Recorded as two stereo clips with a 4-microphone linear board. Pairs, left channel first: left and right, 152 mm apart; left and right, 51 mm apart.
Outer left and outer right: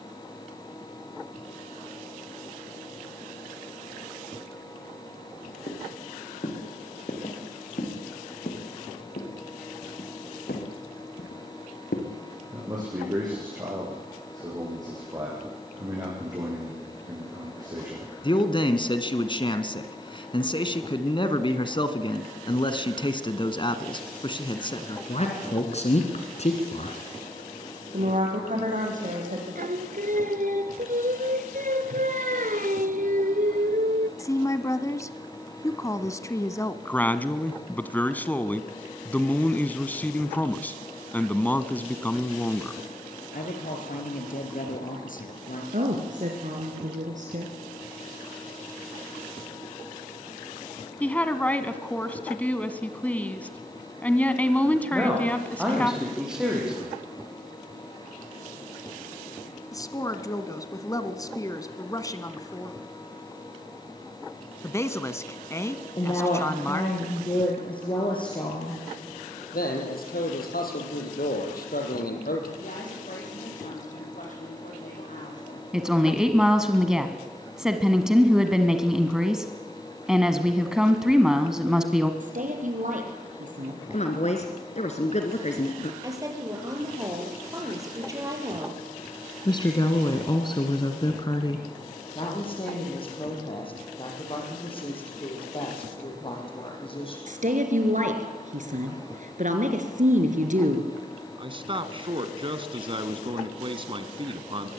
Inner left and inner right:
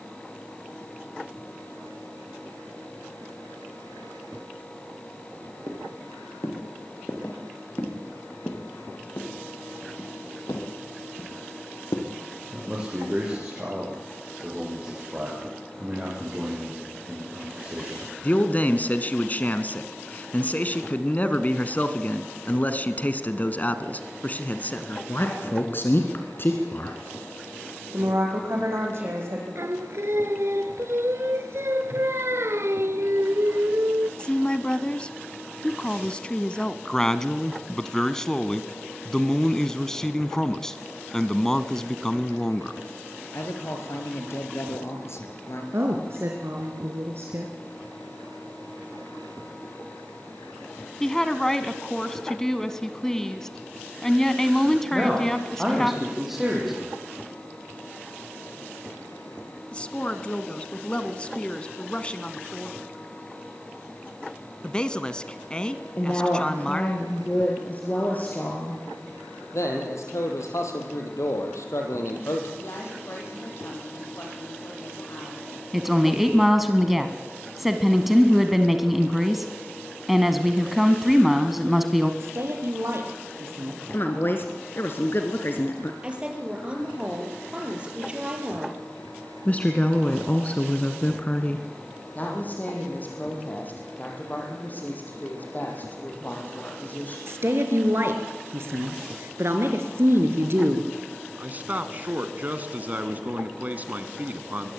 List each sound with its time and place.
5.7 s footsteps: 50° left (ahead or behind), 6.5 m; by 12.1 s 85° left, 4.5 m
12.5 s a man speaking: 25° right (ahead or behind), 6.5 m
18.2 s a man speaking: 35° left (ahead or behind), 1.6 m
25.1 s a man speaking: 50° left (ahead or behind), 2 m
27.9 s a woman speaking: 60° right (ahead or behind), 8 m
29.6 s singing: 65° right (ahead or behind), 1.2 m
34.2 s a woman speaking: 20° left (ahead or behind), 1.1 m
36.9 s a man speaking: 10° left (ahead or behind), 1.1 m
43.3 s a man speaking: 65° left (ahead or behind), 3.5 m
45.7 s a woman speaking: 60° right (ahead or behind), 3 m
51.0 s a woman speaking: 10° left (ahead or behind), 1.5 m
54.9 s a man speaking: 5° right (ahead or behind), 8 m
59.7 s a woman speaking: 25° left (ahead or behind), 1.6 m
64.6 s a man speaking: 20° left (ahead or behind), 1.2 m
66.0 s a woman speaking: 35° left (ahead or behind), 4 m
69.5 s a man speaking: 75° left (ahead or behind), 5 m
72.6 s a woman speaking: 60° left (ahead or behind), 8 m
75.7 s a woman speaking: 5° right (ahead or behind), 1.3 m
82.2 s a woman speaking: 60° right (ahead or behind), 6 m
83.9 s a woman speaking: 50° left (ahead or behind), 2 m
86.0 s a woman speaking: 25° right (ahead or behind), 5 m
89.5 s a woman speaking: 30° left (ahead or behind), 1.7 m
92.2 s a woman speaking: 35° left (ahead or behind), 6 m
97.3 s a woman speaking: 60° right (ahead or behind), 3.5 m
101.3 s a man speaking: 35° right (ahead or behind), 1.8 m